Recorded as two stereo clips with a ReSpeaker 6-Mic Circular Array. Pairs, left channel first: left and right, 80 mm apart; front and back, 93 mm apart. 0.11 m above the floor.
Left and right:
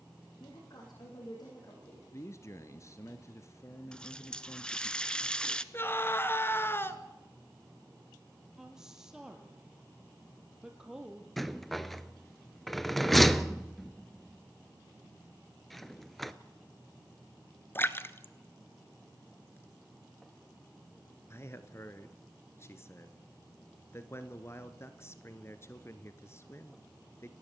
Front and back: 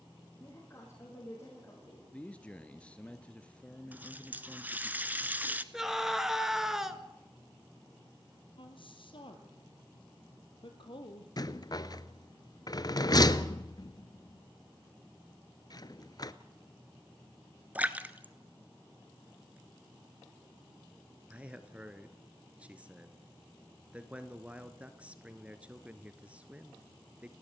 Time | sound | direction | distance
0.4 | a woman speaking | 60° left | 6 m
2.1 | a man speaking | 70° left | 1.5 m
3.9 | a running tap | 145° left | 0.8 m
5.7 | a scream | 95° left | 1.5 m
8.6 | a woman speaking | 5° right | 3 m
11.4 | a rattle | 5° left | 0.8 m
17.8 | a splash | 120° left | 0.9 m
21.3 | a man speaking | 110° left | 1.5 m